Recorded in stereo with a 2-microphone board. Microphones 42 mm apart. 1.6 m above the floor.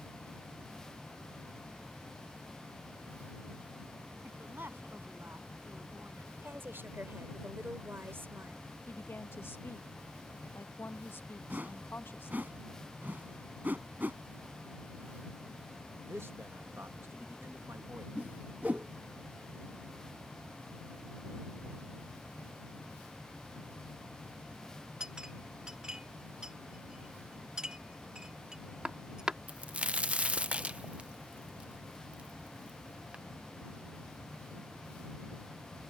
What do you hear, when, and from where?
4.2 s a woman speaking: 55° right (ahead or behind)
6.4 s a woman speaking: 60° right (ahead or behind)
8.9 s a woman speaking: 60° left (ahead or behind)
11.5 s a whoosh: 45° right (ahead or behind)
16.1 s a man speaking: 80° right
18.1 s a whoosh: 45° right (ahead or behind)
25.0 s a clink: 20° right (ahead or behind)
29.5 s a crack: 30° right (ahead or behind)